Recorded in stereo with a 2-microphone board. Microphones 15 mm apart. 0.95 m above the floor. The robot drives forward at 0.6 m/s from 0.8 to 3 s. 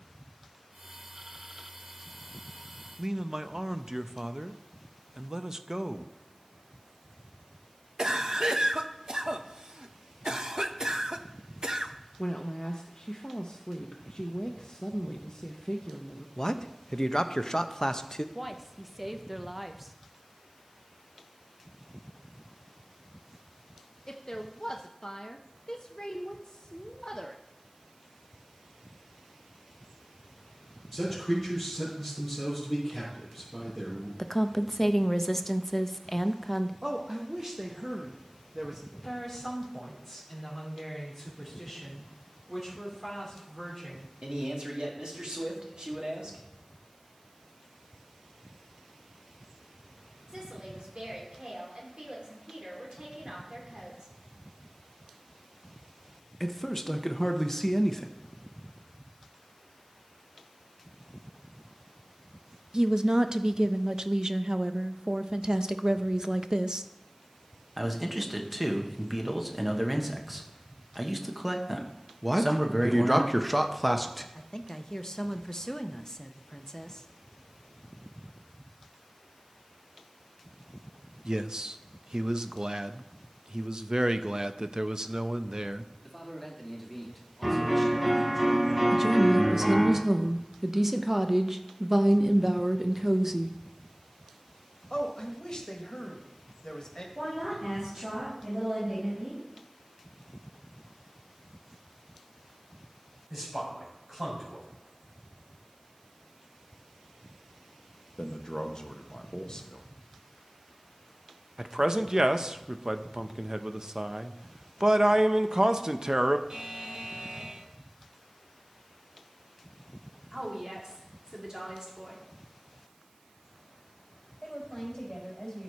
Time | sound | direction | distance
3.0 | a man speaking | 30° right (ahead or behind) | 0.5 m
8.0 | a cough | 45° right (ahead or behind) | 0.8 m
12.2 | a woman speaking | 50° left (ahead or behind) | 0.7 m
16.4 | a man speaking | 40° left (ahead or behind) | 0.5 m
18.4 | a woman speaking | 10° right (ahead or behind) | 0.6 m
24.1 | a woman speaking | 45° left (ahead or behind) | 0.6 m
30.9 | a man speaking | 5° right (ahead or behind) | 3.5 m
34.2 | a woman speaking | 15° left (ahead or behind) | 0.5 m
36.8 | a man speaking | 30° right (ahead or behind) | 0.9 m
38.9 | a woman speaking | 10° right (ahead or behind) | 3 m
44.2 | a man speaking | 60° right (ahead or behind) | 1.9 m
50.3 | a woman speaking | 65° right (ahead or behind) | 3 m
56.4 | a man speaking | 25° left (ahead or behind) | 0.8 m
62.7 | a woman speaking | 50° right (ahead or behind) | 0.5 m
67.8 | a man speaking | 5° right (ahead or behind) | 1.1 m
72.2 | a man speaking | 5° left (ahead or behind) | 0.9 m
74.3 | a woman speaking | 45° left (ahead or behind) | 0.7 m
81.2 | a man speaking | 45° right (ahead or behind) | 0.5 m
86.0 | a man speaking | 5° left (ahead or behind) | 2.0 m
87.4 | a piano | 10° right (ahead or behind) | 4.5 m
88.9 | a woman speaking | 20° right (ahead or behind) | 0.6 m
94.9 | a man speaking | 55° left (ahead or behind) | 1.5 m
97.2 | a woman speaking | 20° right (ahead or behind) | 4.5 m
103.3 | a man speaking | 25° right (ahead or behind) | 4.5 m
108.2 | a man speaking | 45° left (ahead or behind) | 0.8 m
111.6 | a man speaking | 45° right (ahead or behind) | 0.6 m
116.5 | a buzzer | 65° right (ahead or behind) | 1.1 m
120.3 | a woman speaking | 50° right (ahead or behind) | 2.5 m
124.4 | a woman speaking | 25° left (ahead or behind) | 4 m